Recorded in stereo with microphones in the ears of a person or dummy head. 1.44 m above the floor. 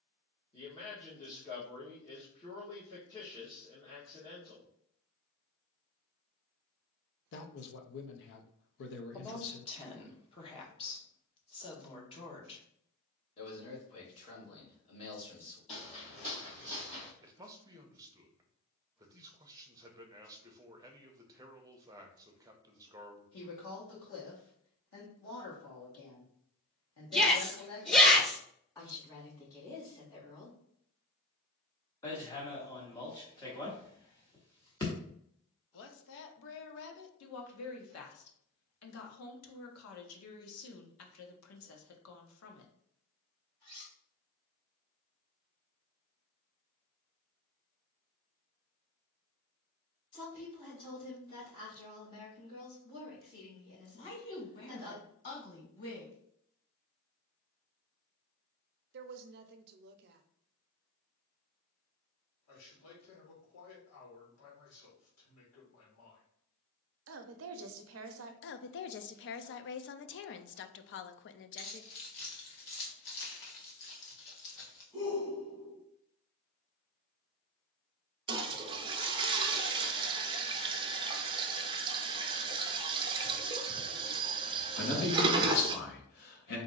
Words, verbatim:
The imagined discovery is purely fictitious and accidental. That was what women had, where they were About interested. ten, perhaps, said Lord George. There was an earthquake, trembling, a maelstrom. Sw- it must be understood that these questions had been asked before any of the terrible facts of Captain Scarborough. He recalled the cliff and waterfall again. And then yes! Yes! I should rather think it is, said the Earl. Wedge hammer on mulch. Take one. What's that, Brer Rabbit? She walked very fast, and got home to her cottage very soon after the princess had gone from it. Some people had told him that after all American girls were exceedingly innocent. Why do you wear and that u- ugly wig? There was nothing to look at. I should like to have a quiet hour by myself to make up my mind. Oh, but they're just a parasite. Oh, but they're just a parasite race on the Terrans, Doctor Paula Quinton objected. Another year passed by, and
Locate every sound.
0.5 s a man speaking: 25° left (ahead or behind), 1.3 m
7.3 s a man speaking: 65° left (ahead or behind), 0.7 m
9.1 s a woman speaking: 30° left (ahead or behind), 1.4 m
13.4 s a man speaking: 35° left (ahead or behind), 2.5 m
15.7 s footsteps: 35° left (ahead or behind), 1.7 m; by 17.1 s centre (ahead or behind), 1.5 m
17.2 s a man speaking: 20° right (ahead or behind), 0.8 m
23.3 s a woman speaking: 80° left, 1.2 m
27.1 s a shout: 5° left (ahead or behind), 0.9 m
28.8 s a woman speaking: 20° left (ahead or behind), 2.5 m
32.0 s hammering: 20° left (ahead or behind), 1.1 m
35.7 s a woman speaking: 70° left (ahead or behind), 0.9 m
37.2 s a woman speaking: 80° left, 1.0 m
43.6 s cutlery clinking: 45° left (ahead or behind), 1.5 m
50.1 s a woman speaking: 30° left (ahead or behind), 2 m
53.9 s a woman speaking: 50° left (ahead or behind), 1.6 m
58.9 s a woman speaking: 55° right (ahead or behind), 0.5 m
62.5 s a man speaking: 85° left, 1.5 m
67.1 s a woman speaking: 75° right (ahead or behind), 0.6 m
68.4 s a woman speaking: 55° left (ahead or behind), 0.5 m
71.6 s keys jangling: 55° left (ahead or behind), 1.1 m
74.9 s a shout: 10° left (ahead or behind), 2.0 m
78.3 s a toilet flushing: 25° right (ahead or behind), 0.5 m
84.8 s a man speaking: 55° left (ahead or behind), 1.7 m